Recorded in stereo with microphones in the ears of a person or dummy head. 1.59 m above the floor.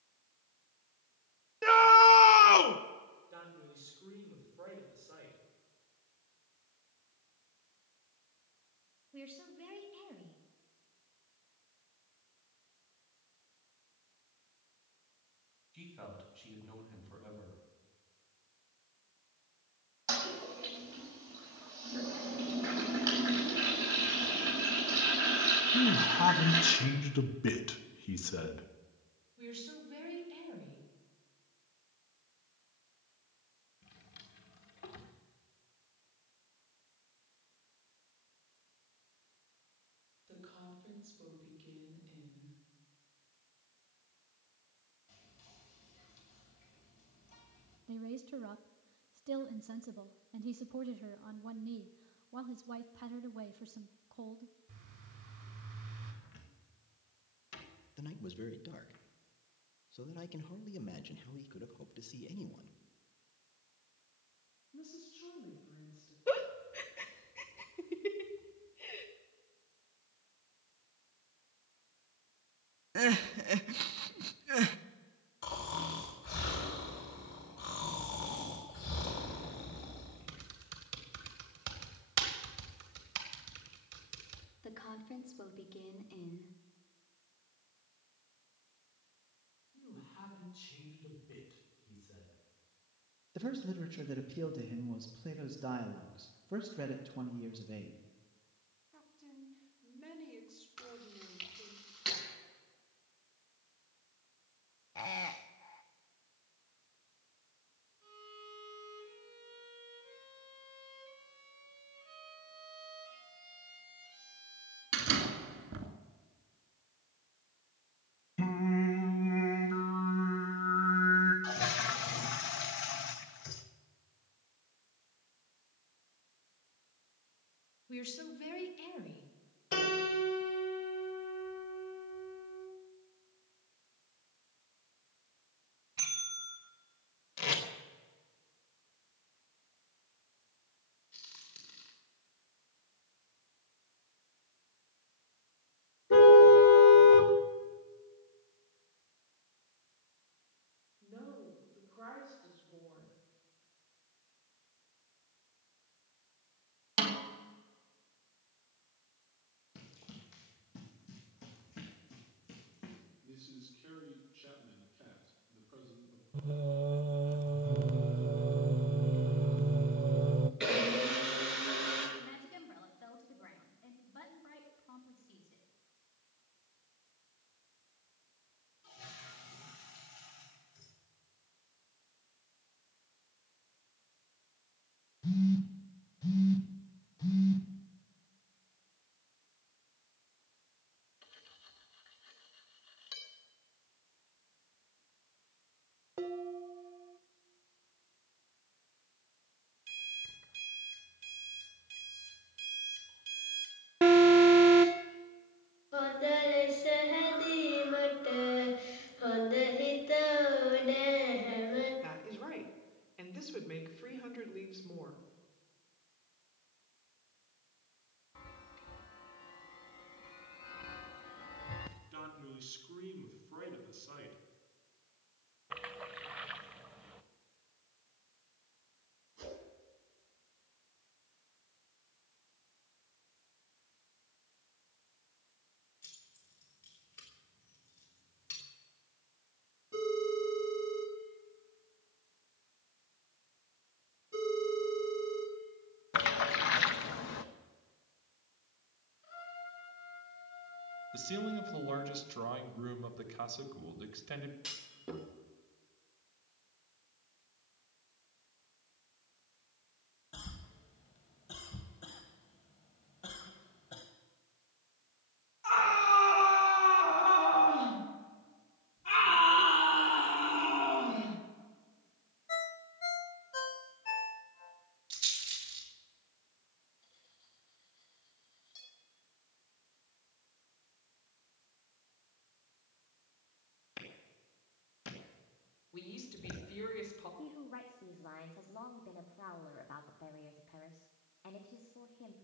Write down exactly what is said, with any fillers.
No! Don nearly screamed with fright at the sight. We're so very airy. She felt she had known him forever. You haven't changed a bit, he said. We're so very airy. The conference will begin in They raised her up, still insensible, and he supported her on one knee, while his wife pattered away for some cold. The night was very dark, so that I can hardly imagine how he could have hoped to see anyone. Missus Charlie, for instance. The conference will begin in... You haven't changed a bit, he said. The first literature that appealed to him was Plato's Dialogues, first read at twenty years of age. Captain, many extraordinary things... We're so very airy. No, the Christ is born. Missus Carrie Chapman Catt, the president of... The magic umbrella fell to the ground, and Button-Bright promptly seized it. හොඳ ලෙස හැදීමට හොඳ හිත ඕනේ හැම... That is right, and this would make three hundred leaves more. Dot nearly screamed with fright at the sight. The ceiling of the largest drawing room of the Casa Gould extended. We used to be furious po- He who writes these lines has long been a prowler about the barriers of Paris, and it is for him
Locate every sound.
1.6 s a scream: 5° right (ahead or behind), 0.7 m; by 2.8 s 65° left (ahead or behind), 1.0 m
3.3 s a man speaking: 15° right (ahead or behind), 4.5 m
9.1 s a woman speaking: 10° right (ahead or behind), 2.5 m
15.7 s a man speaking: 5° right (ahead or behind), 8.5 m
20.1 s a toilet flushing: 20° right (ahead or behind), 7 m
25.7 s a man speaking: 75° left (ahead or behind), 1.3 m
29.4 s a woman speaking: 30° right (ahead or behind), 8.5 m
33.8 s a drawer: 45° left (ahead or behind), 1.5 m
40.3 s a woman speaking: 35° right (ahead or behind), 6 m
45.1 s whispering: 40° left (ahead or behind), 7.5 m
47.9 s a woman speaking: 85° right, 0.6 m
54.7 s a bird: 45° right (ahead or behind), 4 m
56.2 s a cupboard door: 80° left, 2 m
58.0 s a man speaking: 55° left (ahead or behind), 1.2 m
64.7 s a woman speaking: 45° left (ahead or behind), 3.5 m
66.3 s a giggle: 15° left (ahead or behind), 1.5 m
73.0 s crying: 70° right (ahead or behind), 0.5 m
75.4 s snoring: 60° left (ahead or behind), 3.5 m
80.3 s typing on a keyboard: 65° right (ahead or behind), 2.0 m
84.6 s a woman speaking: 45° left (ahead or behind), 1.3 m
89.7 s a man speaking: 60° left (ahead or behind), 6 m
93.3 s a man speaking: 25° right (ahead or behind), 1.5 m
98.9 s a woman speaking: 5° right (ahead or behind), 3.5 m
100.8 s chewing: centre (ahead or behind), 9 m
105.0 s a squeak: 20° left (ahead or behind), 0.7 m
108.0 s a violin: 25° right (ahead or behind), 7.5 m
114.9 s a door slam: 70° right (ahead or behind), 2.5 m
118.4 s singing: 40° left (ahead or behind), 2 m
121.4 s a toilet flushing: 65° left (ahead or behind), 1.1 m
127.9 s a woman speaking: 60° left (ahead or behind), 2.5 m
129.7 s a piano: 55° left (ahead or behind), 4.5 m
136.0 s a bell: 20° right (ahead or behind), 2.5 m
137.4 s tape being pulled: 60° left (ahead or behind), 1.9 m
141.1 s a crack: 10° left (ahead or behind), 3.5 m
146.1 s a car horn: 65° left (ahead or behind), 2.5 m
151.0 s a woman speaking: 10° right (ahead or behind), 5 m
157.0 s a snare drum: 35° right (ahead or behind), 2.5 m
159.8 s running footsteps: 65° left (ahead or behind), 3.5 m; by 163.0 s 75° left (ahead or behind), 6 m
163.2 s a man speaking: 40° right (ahead or behind), 4 m
166.3 s singing: 40° right (ahead or behind), 0.7 m
170.6 s a blender: 5° right (ahead or behind), 6.5 m
172.2 s a woman speaking: 65° left (ahead or behind), 3 m
178.8 s a toilet flushing: 65° left (ahead or behind), 5 m
185.2 s a phone buzzing: 25° left (ahead or behind), 1.5 m
191.2 s cutlery clinking: 35° left (ahead or behind), 1.5 m
196.2 s dishes clattering: 20° right (ahead or behind), 0.7 m
199.9 s an alarm clock: 45° right (ahead or behind), 3 m
204.0 s an alarm: 10° right (ahead or behind), 0.7 m
205.9 s singing: 60° left (ahead or behind), 4 m
212.0 s a woman speaking: 5° left (ahead or behind), 4 m
218.3 s a chime: 20° left (ahead or behind), 0.7 m
222.1 s a man speaking: 60° right (ahead or behind), 3.5 m
225.7 s a splash: 5° right (ahead or behind), 0.8 m
229.4 s a whoosh: 50° right (ahead or behind), 7 m
236.0 s keys jangling: 15° left (ahead or behind), 3.5 m
239.9 s a phone ringing: 20° right (ahead or behind), 8 m
246.1 s a splash: 65° left (ahead or behind), 0.9 m
249.2 s a trumpet: 60° left (ahead or behind), 3.5 m
251.1 s a man speaking: 60° right (ahead or behind), 2 m
254.6 s a clunk: 5° right (ahead or behind), 3 m
260.3 s a cough: 35° left (ahead or behind), 1.8 m
265.6 s a scream: 40° left (ahead or behind), 5.5 m
272.5 s a ringtone: 35° left (ahead or behind), 1.5 m
275.1 s a rattle: 30° right (ahead or behind), 4 m
277.0 s cutlery clinking: 25° left (ahead or behind), 6.5 m
284.0 s a clap: 80° left, 2.5 m
285.9 s a woman speaking: 60° left (ahead or behind), 5 m
287.4 s a woman speaking: 50° left (ahead or behind), 1.3 m